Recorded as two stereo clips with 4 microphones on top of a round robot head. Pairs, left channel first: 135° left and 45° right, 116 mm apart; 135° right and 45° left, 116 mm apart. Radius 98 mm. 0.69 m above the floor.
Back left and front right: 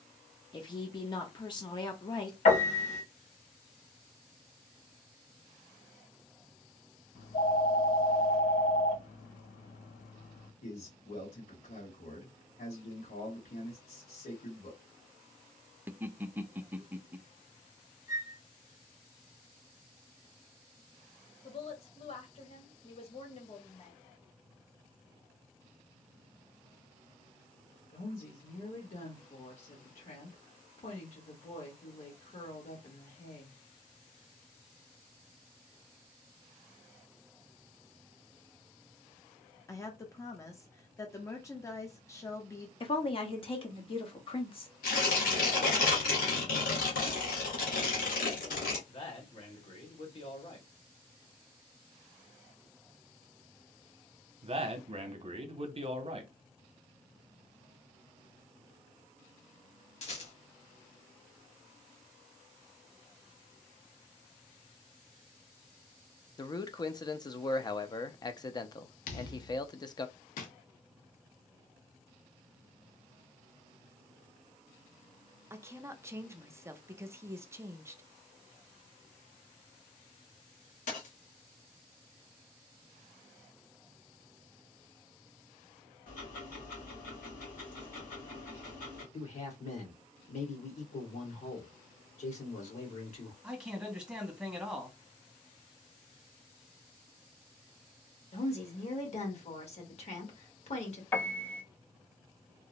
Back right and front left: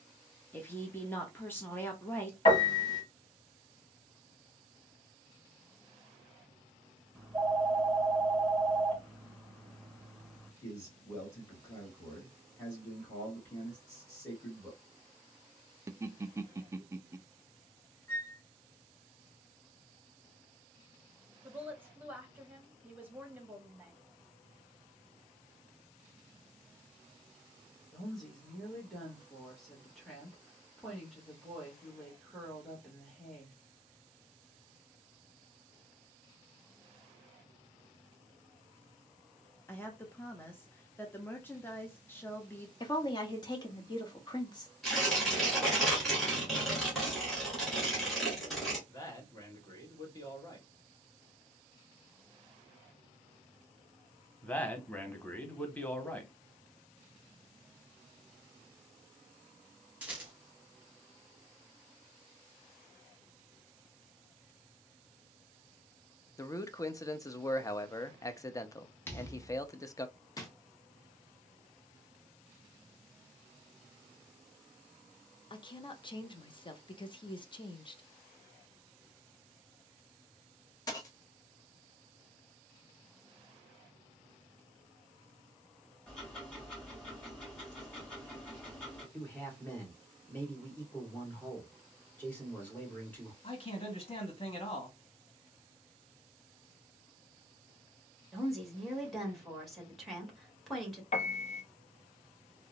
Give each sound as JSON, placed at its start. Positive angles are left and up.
{"t": 0.5, "sound": "a woman speaking", "azimuth_deg": 160, "distance_m": 0.8}
{"t": 2.5, "sound": "a piano", "azimuth_deg": 165, "distance_m": 1.7}
{"t": 7.2, "sound": "a phone ringing", "azimuth_deg": 135, "distance_m": 2.5}
{"t": 10.6, "sound": "a man speaking", "azimuth_deg": 155, "distance_m": 2.5}
{"t": 15.9, "sound": "laughter", "azimuth_deg": 10, "distance_m": 0.5}
{"t": 18.1, "sound": "a flute", "azimuth_deg": 150, "distance_m": 2.0}
{"t": 21.4, "sound": "a woman speaking", "azimuth_deg": 120, "distance_m": 1.3}
{"t": 27.9, "sound": "a woman speaking", "azimuth_deg": 140, "distance_m": 1.4}
{"t": 39.7, "sound": "a woman speaking", "azimuth_deg": 170, "distance_m": 0.8}
{"t": 42.8, "sound": "a woman speaking", "azimuth_deg": 175, "distance_m": 1.2}
{"t": 44.8, "sound": "tearing paper", "azimuth_deg": 135, "distance_m": 1.6}
{"t": 48.9, "sound": "a man speaking", "azimuth_deg": 165, "distance_m": 1.6}
{"t": 54.4, "sound": "a man speaking", "azimuth_deg": -60, "distance_m": 0.8}
{"t": 60.0, "sound": "a rattle", "azimuth_deg": 120, "distance_m": 1.8}
{"t": 66.4, "sound": "a man speaking", "azimuth_deg": 175, "distance_m": 0.5}
{"t": 69.1, "sound": "a thud", "azimuth_deg": 150, "distance_m": 0.5}
{"t": 70.4, "sound": "a drawer", "azimuth_deg": 160, "distance_m": 0.6}
{"t": 75.5, "sound": "a woman speaking", "azimuth_deg": -105, "distance_m": 0.7}
{"t": 80.9, "sound": "a dropped coin", "azimuth_deg": 165, "distance_m": 1.0}
{"t": 86.1, "sound": "ticking", "azimuth_deg": 140, "distance_m": 2.5}
{"t": 89.1, "sound": "a man speaking", "azimuth_deg": 150, "distance_m": 2.0}
{"t": 93.4, "sound": "a man speaking", "azimuth_deg": -125, "distance_m": 1.6}
{"t": 98.3, "sound": "a woman speaking", "azimuth_deg": 135, "distance_m": 1.6}
{"t": 101.1, "sound": "a piano", "azimuth_deg": -145, "distance_m": 0.7}